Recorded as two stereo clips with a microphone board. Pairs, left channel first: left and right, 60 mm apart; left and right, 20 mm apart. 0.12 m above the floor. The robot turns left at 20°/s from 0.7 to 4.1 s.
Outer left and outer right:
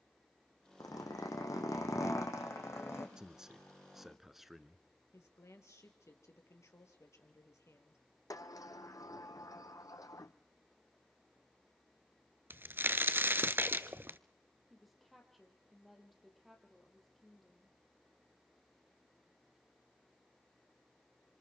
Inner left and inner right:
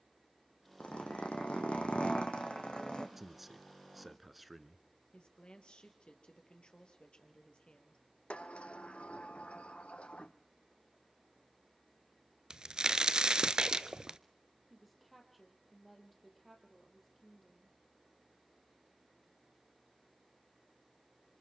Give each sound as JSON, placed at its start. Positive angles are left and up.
{"t": 0.8, "sound": "a zipper", "azimuth_deg": 95, "distance_m": 2.5}
{"t": 3.2, "sound": "a man speaking", "side_deg": -15, "distance_m": 1.1}
{"t": 5.1, "sound": "a woman speaking", "side_deg": 55, "distance_m": 3.0}
{"t": 8.3, "sound": "a sliding door", "side_deg": 85, "distance_m": 0.9}
{"t": 12.5, "sound": "a crack", "side_deg": -40, "distance_m": 0.6}
{"t": 14.7, "sound": "a woman speaking", "side_deg": 0, "distance_m": 3.5}